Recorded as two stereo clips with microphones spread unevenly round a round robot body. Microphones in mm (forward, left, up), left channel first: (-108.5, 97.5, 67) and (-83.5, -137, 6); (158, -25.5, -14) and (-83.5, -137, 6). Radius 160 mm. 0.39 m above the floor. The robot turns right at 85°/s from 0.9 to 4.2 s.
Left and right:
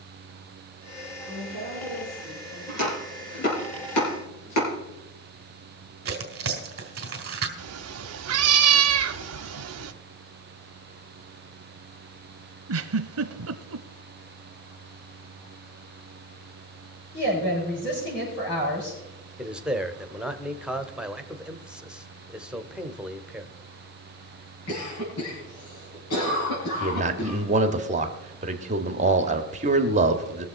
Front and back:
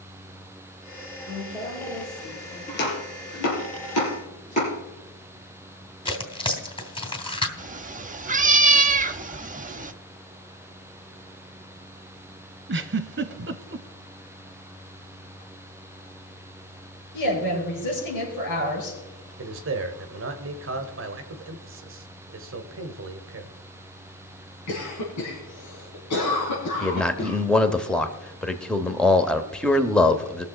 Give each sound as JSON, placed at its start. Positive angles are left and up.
{"t": 1.3, "sound": "a woman speaking", "azimuth_deg": -120, "distance_m": 8.0}
{"t": 2.7, "sound": "chopping", "azimuth_deg": -35, "distance_m": 4.5}
{"t": 6.0, "sound": "tearing paper", "azimuth_deg": -45, "distance_m": 3.0}
{"t": 7.6, "sound": "a cat meowing", "azimuth_deg": -90, "distance_m": 0.8}
{"t": 12.7, "sound": "a giggle", "azimuth_deg": -105, "distance_m": 1.0}
{"t": 17.1, "sound": "a woman speaking", "azimuth_deg": 40, "distance_m": 6.0}
{"t": 19.4, "sound": "a man speaking", "azimuth_deg": -150, "distance_m": 1.2}
{"t": 24.7, "sound": "a cough", "azimuth_deg": 55, "distance_m": 4.0}
{"t": 26.8, "sound": "a man speaking", "azimuth_deg": -55, "distance_m": 1.2}